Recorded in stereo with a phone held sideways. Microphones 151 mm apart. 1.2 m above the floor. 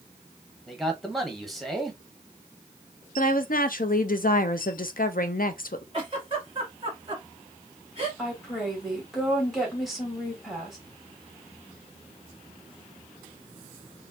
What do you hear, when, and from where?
0.7 s a man speaking: centre (ahead or behind), 1.1 m
3.2 s a woman speaking: 70° left (ahead or behind), 0.5 m
5.9 s a giggle: 40° right (ahead or behind), 1.4 m
8.2 s a woman speaking: centre (ahead or behind), 1.7 m